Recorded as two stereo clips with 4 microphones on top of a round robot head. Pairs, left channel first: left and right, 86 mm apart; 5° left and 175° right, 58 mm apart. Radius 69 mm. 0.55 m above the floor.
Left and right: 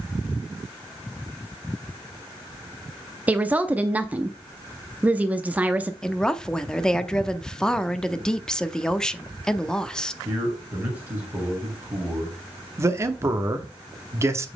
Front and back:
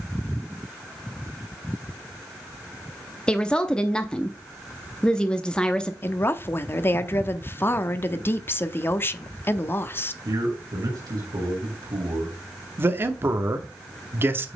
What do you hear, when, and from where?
3.3 s a woman speaking: 45° right, 0.6 m
6.0 s a woman speaking: 10° left, 0.8 m
10.2 s a man speaking: 165° right, 3 m
12.8 s a man speaking: 140° right, 0.9 m